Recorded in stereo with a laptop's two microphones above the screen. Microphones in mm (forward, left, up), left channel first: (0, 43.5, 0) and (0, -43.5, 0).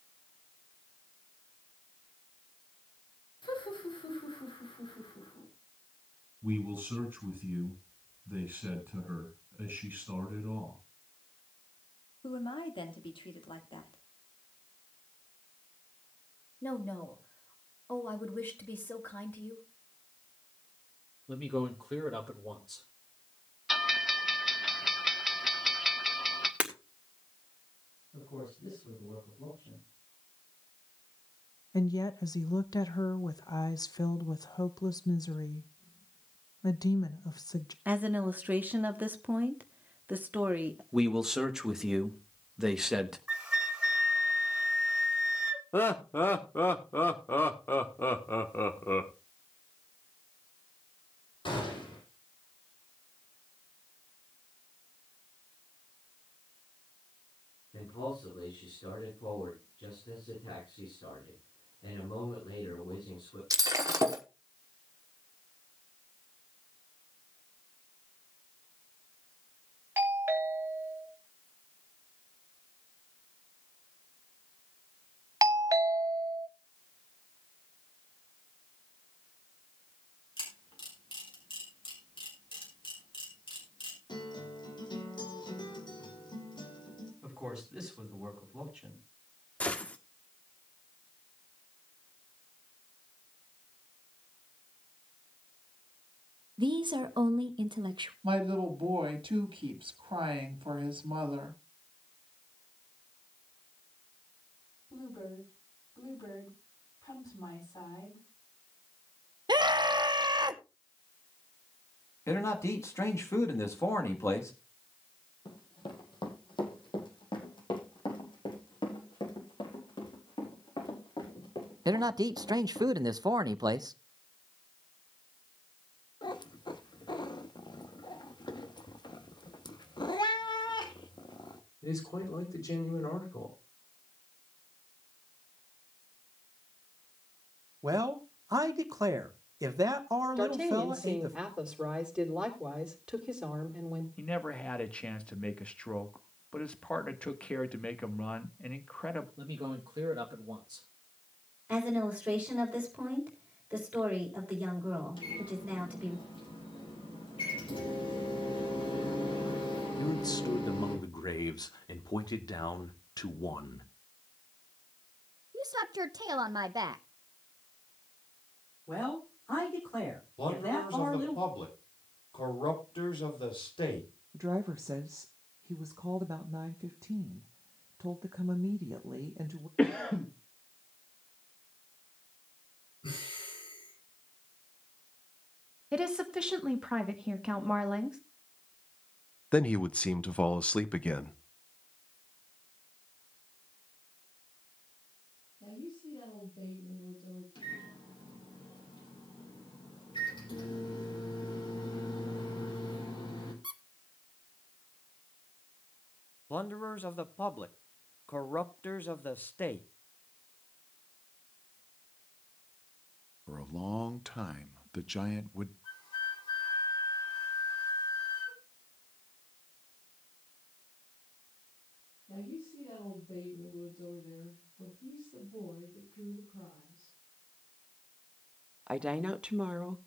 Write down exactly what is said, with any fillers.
We will search with you, they said to her as she started off. Who am I then to be treated like that? No, no. Oh, I would wish to be so kind to you. Let me go and clear it up at once. Of course, this was the work of Lokshin. And yet, as he looked at her with eyes filled with hopeless misery, a demon of suggestion. As an illustration of this point, the story, We will search with you, they said. Impulsively, she started forward, just as the taxi started, and a moment later, whizzing swiftly. Of course, this was the work of Lokshin. These are only intellectual. My little boy, too, keeps crying for his mother. Bluebird, Bluebird, come to my side. Better not to eat strange food in this foreigny place. Better not to eat strange food in this foreigny place. It is quite like the genuine article. Well, I declare, if that our little fella... D'Artagnan, seeing the... Athos rise, did likewise, took his arm and went... He never had a chance to make a stroke, but his partner took care to make him run, and incredible... Let me go and clear it up at once. As an illustration of this point, the story of the young girl, which is now to be... Youth stood among the graves and pointed down to one. You slapped your tail on my back. Well, I declare, plunderers that of the little... public, corrupters of the state. The driver says he was called about nine fifteen, told to come immediately and to... It is sufficiently private here, Count Marlanx. Then he would seem to fall asleep again. Now you see that old bait in the woods over. Plunderers of the public, corrupters of the state. For a long time, the giant would... Now you see that old bait in the woods over there? Well, he's the boy that drew the prize. I dine out tomorrow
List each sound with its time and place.
3.4 s laughter: 70° left (ahead or behind), 4 m
6.4 s a man speaking: 20° right (ahead or behind), 5 m
12.2 s a woman speaking: 75° left (ahead or behind), 1.8 m
16.6 s a woman speaking: 25° left (ahead or behind), 2.5 m
21.3 s a man speaking: centre (ahead or behind), 1.9 m
23.7 s a bell: 5° right (ahead or behind), 1.3 m
26.6 s breaking glass: 15° right (ahead or behind), 2.0 m
28.1 s a man speaking: 60° left (ahead or behind), 7.5 m
31.7 s a woman speaking: 45° left (ahead or behind), 0.6 m
37.9 s a woman speaking: 20° right (ahead or behind), 0.9 m
40.9 s a man speaking: 5° right (ahead or behind), 0.9 m
43.3 s a flute: 15° right (ahead or behind), 3 m
45.7 s laughter: 25° left (ahead or behind), 1.1 m
51.5 s a gunshot: 80° left, 8 m
57.7 s a man speaking: 75° left (ahead or behind), 10 m
63.5 s breaking glass: 45° right (ahead or behind), 1.1 m
70.0 s a doorbell: 25° right (ahead or behind), 1.7 m
75.4 s a doorbell: 40° right (ahead or behind), 0.7 m
80.4 s a camera shutter: 80° left, 5.5 m
84.1 s a guitar: 60° left (ahead or behind), 2 m
87.2 s a man speaking: 10° right (ahead or behind), 4 m
89.6 s a gunshot: 15° left (ahead or behind), 1.2 m
96.6 s a woman speaking: 65° right (ahead or behind), 1.0 m
98.2 s a woman speaking: 85° right, 1.7 m
104.9 s a woman speaking: 50° left (ahead or behind), 7 m
109.5 s a scream: 55° right (ahead or behind), 1.0 m
112.3 s a man speaking: 35° left (ahead or behind), 1.4 m
115.5 s running footsteps: 60° left (ahead or behind), 2.0 m; by 122.8 s 65° left (ahead or behind), 6 m
121.8 s a man speaking: 50° right (ahead or behind), 0.6 m
126.2 s a cat meowing: 60° left (ahead or behind), 0.9 m
131.8 s a man speaking: 55° left (ahead or behind), 4 m
137.8 s a man speaking: 45° right (ahead or behind), 1.3 m
140.4 s a woman speaking: 10° right (ahead or behind), 2.5 m
144.2 s a man speaking: 15° left (ahead or behind), 1.4 m
149.4 s a man speaking: 45° right (ahead or behind), 1.1 m
151.7 s a woman speaking: 15° right (ahead or behind), 3.5 m
155.2 s a microwave: 85° left, 5.5 m
159.9 s a man speaking: 50° left (ahead or behind), 1.2 m
165.5 s a woman speaking: 50° right (ahead or behind), 0.6 m
168.9 s a man speaking: 30° left (ahead or behind), 3 m
170.4 s a man speaking: 75° left (ahead or behind), 3.5 m
174.3 s a woman speaking: 35° right (ahead or behind), 0.6 m
179.8 s a cough: 15° left (ahead or behind), 1.1 m
183.0 s breathing: 75° left (ahead or behind), 8.5 m
185.9 s a woman speaking: 10° right (ahead or behind), 1.0 m
189.5 s a man speaking: 15° left (ahead or behind), 0.5 m
195.6 s a woman speaking: 85° left, 7.5 m
197.6 s a microwave: 70° left (ahead or behind), 3.5 m
203.6 s a squeak: 70° right (ahead or behind), 1.0 m
206.5 s a man speaking: 20° left (ahead or behind), 0.7 m
213.5 s a man speaking: 5° right (ahead or behind), 0.7 m
215.8 s a flute: 70° left (ahead or behind), 5 m
222.3 s a woman speaking: 85° left, 7 m
228.9 s a woman speaking: 10° right (ahead or behind), 1.0 m